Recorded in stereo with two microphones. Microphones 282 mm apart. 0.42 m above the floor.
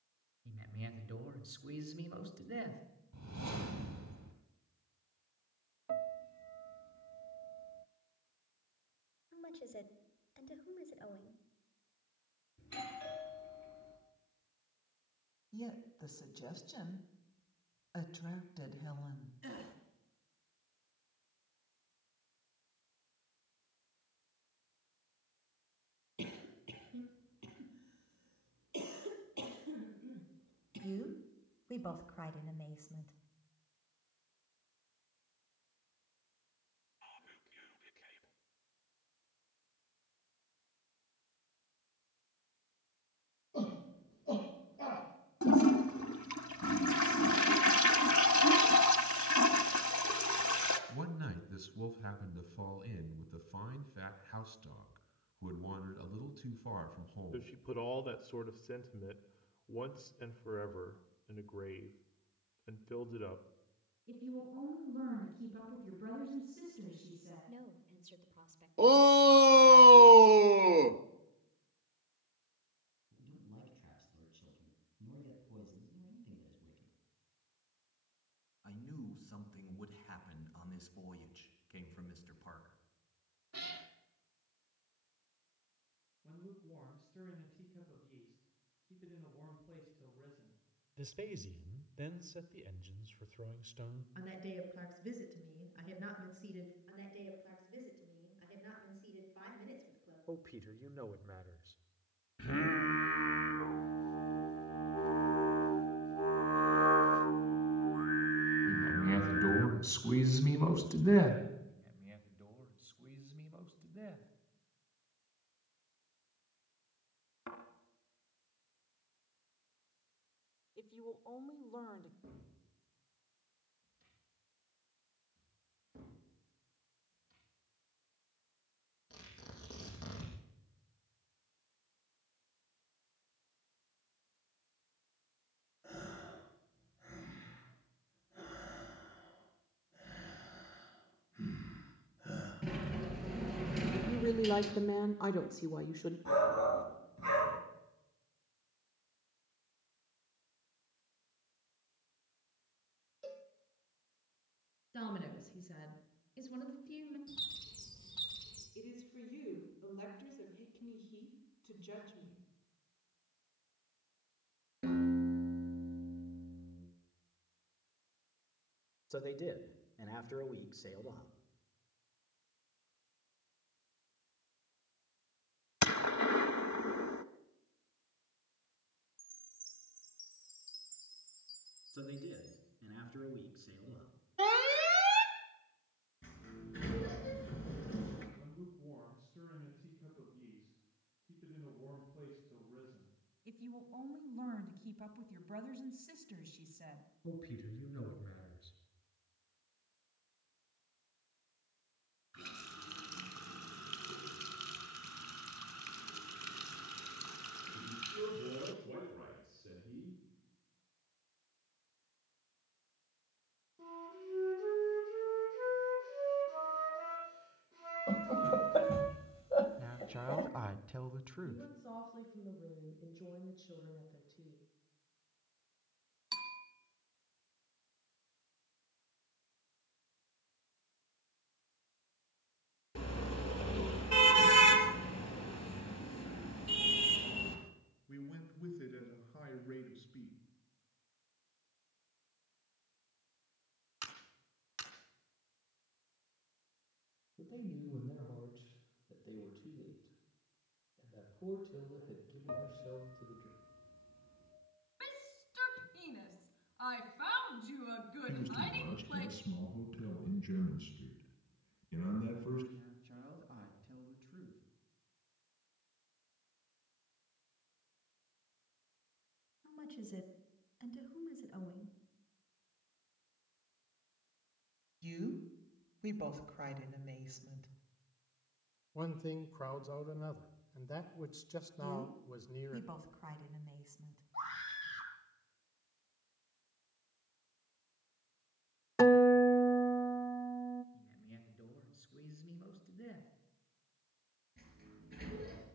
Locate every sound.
0.5 s a man speaking: 50° right (ahead or behind), 2 m
3.1 s a whoosh: 80° right, 3 m
5.9 s a piano: 85° right, 0.5 m
9.3 s a woman speaking: 45° left (ahead or behind), 1.7 m
12.6 s a doorbell: 75° left (ahead or behind), 9 m
15.5 s a woman speaking: 15° left (ahead or behind), 2.5 m
19.4 s a gasp: 50° right (ahead or behind), 3 m
26.2 s a cough: 80° right, 8 m
30.8 s a woman speaking: 10° left (ahead or behind), 1.8 m
37.0 s whispering: 35° left (ahead or behind), 0.9 m
43.5 s a shout: 45° left (ahead or behind), 9.5 m
45.4 s a toilet flushing: 75° left (ahead or behind), 1.5 m
50.9 s a man speaking: 65° right (ahead or behind), 2.0 m
57.3 s a man speaking: 30° left (ahead or behind), 0.9 m
64.1 s a woman speaking: 35° right (ahead or behind), 5.5 m
67.5 s a woman speaking: 25° right (ahead or behind), 2.0 m
68.8 s a shout: 35° right (ahead or behind), 0.9 m
73.1 s a man speaking: 70° right (ahead or behind), 9 m
78.6 s a man speaking: 50° left (ahead or behind), 2.5 m
83.5 s a cat meowing: 65° right (ahead or behind), 1.8 m
86.2 s a man speaking: centre (ahead or behind), 6 m
91.0 s a man speaking: 25° right (ahead or behind), 1.0 m
94.2 s a woman speaking: 25° right (ahead or behind), 4.5 m
96.9 s a woman speaking: 55° right (ahead or behind), 8 m
100.3 s a man speaking: 10° right (ahead or behind), 1.0 m
102.4 s singing: 55° left (ahead or behind), 2 m
108.7 s a man speaking: 10° left (ahead or behind), 4 m
111.7 s a man speaking: 5° right (ahead or behind), 1.9 m
117.5 s a thud: 80° left, 3.5 m
120.8 s a woman speaking: 20° left (ahead or behind), 0.9 m
122.2 s a cupboard door: 30° right (ahead or behind), 8.5 m
129.1 s tearing paper: 55° left (ahead or behind), 4.5 m
135.8 s a gasp: 10° left (ahead or behind), 6 m
142.6 s a sliding door: centre (ahead or behind), 5 m
143.9 s a woman speaking: 15° left (ahead or behind), 1.1 m
146.2 s a shout: 75° left (ahead or behind), 6 m
153.2 s a cowbell: centre (ahead or behind), 3 m
154.9 s a woman speaking: 30° left (ahead or behind), 5 m
157.3 s a bird: 15° left (ahead or behind), 4 m
158.8 s a woman speaking: 80° left, 8.5 m
164.8 s a guitar: 35° right (ahead or behind), 8.5 m
169.1 s a man speaking: 10° left (ahead or behind), 1.6 m
175.8 s a gunshot: 80° left, 0.8 m
179.2 s a chime: 75° left (ahead or behind), 2.5 m
181.9 s a man speaking: 50° right (ahead or behind), 4 m
184.4 s an alarm: 20° right (ahead or behind), 2.0 m
186.2 s a sliding door: 45° left (ahead or behind), 5 m
188.3 s a man speaking: 10° right (ahead or behind), 7.5 m
193.4 s a woman speaking: 30° right (ahead or behind), 2.5 m
197.2 s a man speaking: 75° left (ahead or behind), 5.5 m
202.3 s a running tap: 75° right (ahead or behind), 2 m
207.7 s a man speaking: 55° right (ahead or behind), 7.5 m
213.8 s a flute: 15° right (ahead or behind), 9 m
218.1 s laughter: 20° left (ahead or behind), 1.8 m
219.8 s a woman speaking: 5° right (ahead or behind), 1.1 m
221.4 s a woman speaking: 15° left (ahead or behind), 7 m
226.3 s a bell: 15° right (ahead or behind), 1.7 m
232.9 s a car horn: 65° left (ahead or behind), 3.5 m
238.1 s a man speaking: 50° left (ahead or behind), 5 m
244.0 s a clap: 60° right (ahead or behind), 3 m
247.4 s a man speaking: 15° left (ahead or behind), 10 m
252.5 s a piano: 70° left (ahead or behind), 3.5 m
255.0 s a shout: 65° left (ahead or behind), 3 m
258.3 s a man speaking: 75° left (ahead or behind), 7.5 m
262.7 s a woman speaking: 35° right (ahead or behind), 3 m
269.6 s a woman speaking: 30° left (ahead or behind), 3.5 m
275.0 s a woman speaking: 35° right (ahead or behind), 2.5 m
278.9 s a man speaking: 10° left (ahead or behind), 1.2 m
281.8 s a woman speaking: 10° right (ahead or behind), 2.5 m
284.3 s a scream: 65° left (ahead or behind), 3.5 m
289.0 s a guitar: 10° left (ahead or behind), 0.8 m
290.9 s a man speaking: 45° left (ahead or behind), 4.5 m
294.6 s a sliding door: 35° right (ahead or behind), 5 m